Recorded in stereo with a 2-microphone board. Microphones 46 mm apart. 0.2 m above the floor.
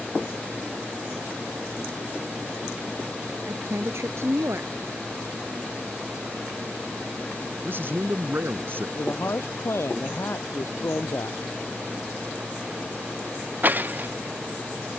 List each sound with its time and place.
3.5 s a woman speaking: 70° right (ahead or behind)
7.6 s a man speaking: 55° right (ahead or behind)
9.0 s a woman speaking: 75° left (ahead or behind)
13.6 s breaking glass: 45° right (ahead or behind)